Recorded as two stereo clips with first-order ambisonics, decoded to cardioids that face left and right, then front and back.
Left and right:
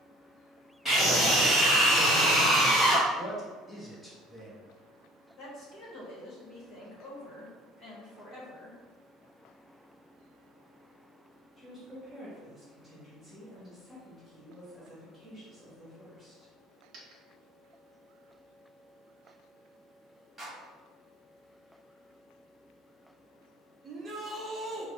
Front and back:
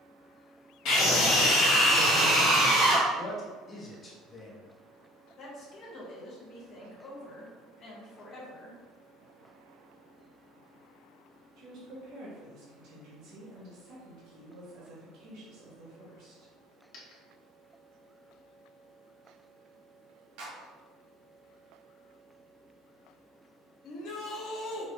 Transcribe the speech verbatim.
What is it, then? That scandal is, we think, over and forever. She was prepared for this contingency, and a second key was as efficacious as the first.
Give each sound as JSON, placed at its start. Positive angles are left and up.
{"t": 0.8, "sound": "a scream", "azimuth_deg": 10, "distance_m": 1.6}
{"t": 3.1, "sound": "a man speaking", "azimuth_deg": 20, "distance_m": 0.6}
{"t": 5.4, "sound": "a woman speaking", "azimuth_deg": 45, "distance_m": 1.0}
{"t": 11.6, "sound": "a woman speaking", "azimuth_deg": -165, "distance_m": 1.0}
{"t": 16.9, "sound": "a dropped coin", "azimuth_deg": -35, "distance_m": 0.8}
{"t": 20.4, "sound": "a clap", "azimuth_deg": -175, "distance_m": 1.3}
{"t": 23.8, "sound": "a shout", "azimuth_deg": -25, "distance_m": 0.7}